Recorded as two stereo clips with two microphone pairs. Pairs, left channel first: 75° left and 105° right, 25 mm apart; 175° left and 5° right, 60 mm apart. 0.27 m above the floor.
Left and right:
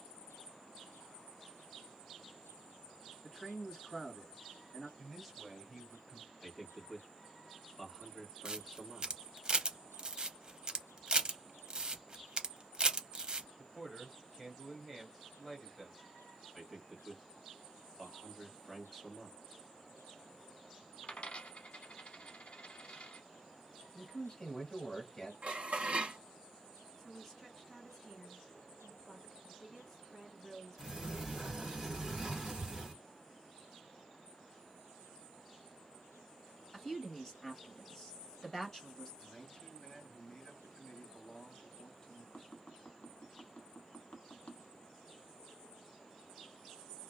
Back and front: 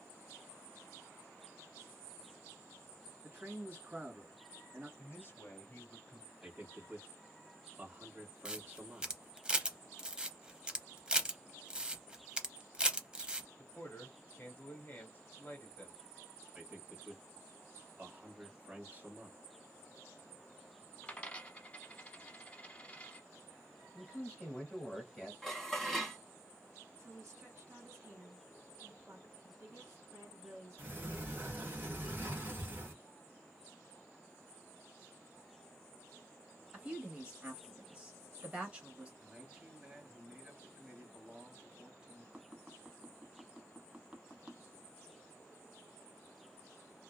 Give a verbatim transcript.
The train was crowded, and up in this way he would come. I think that with a hundred francs a month. The porter, candle in hand, lighted them. I think that with a hundred francs a month. Nikolsky went to work at... So he stretched out his hands and plucked the biggest red rose. A few days after this, the bachelor was... The nineteen men who made up the committee belonged to fourteen.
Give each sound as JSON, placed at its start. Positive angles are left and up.
{"t": 3.2, "sound": "a man speaking", "azimuth_deg": 25, "distance_m": 1.5}
{"t": 5.0, "sound": "a man speaking", "azimuth_deg": 165, "distance_m": 1.2}
{"t": 6.4, "sound": "a man speaking", "azimuth_deg": -5, "distance_m": 1.2}
{"t": 8.4, "sound": "a camera shutter", "azimuth_deg": -75, "distance_m": 0.5}
{"t": 13.6, "sound": "a man speaking", "azimuth_deg": 180, "distance_m": 1.2}
{"t": 16.5, "sound": "a man speaking", "azimuth_deg": 0, "distance_m": 1.1}
{"t": 21.0, "sound": "a dropped coin", "azimuth_deg": 105, "distance_m": 0.7}
{"t": 23.9, "sound": "a man speaking", "azimuth_deg": 115, "distance_m": 1.2}
{"t": 25.4, "sound": "dishes clattering", "azimuth_deg": -100, "distance_m": 1.1}
{"t": 27.0, "sound": "a woman speaking", "azimuth_deg": 5, "distance_m": 1.9}
{"t": 30.8, "sound": "a sliding door", "azimuth_deg": -40, "distance_m": 1.3}
{"t": 36.7, "sound": "a woman speaking", "azimuth_deg": 20, "distance_m": 1.0}
{"t": 39.2, "sound": "a man speaking", "azimuth_deg": 60, "distance_m": 1.1}
{"t": 42.3, "sound": "tapping", "azimuth_deg": 65, "distance_m": 0.7}